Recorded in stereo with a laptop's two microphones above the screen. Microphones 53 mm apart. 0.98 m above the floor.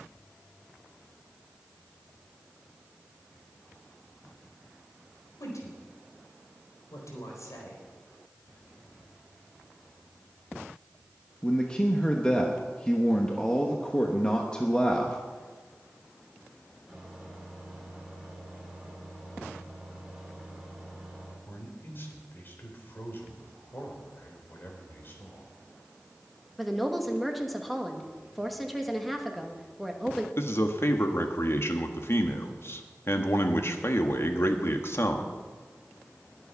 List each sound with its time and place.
5.4 s a woman speaking: 85° left, 4 m
11.4 s a man speaking: 15° left (ahead or behind), 0.9 m
16.9 s a microwave: 10° right (ahead or behind), 3 m
21.4 s a man speaking: 45° left (ahead or behind), 4 m
26.6 s a woman speaking: centre (ahead or behind), 1.2 m
30.4 s a man speaking: 55° left (ahead or behind), 1.5 m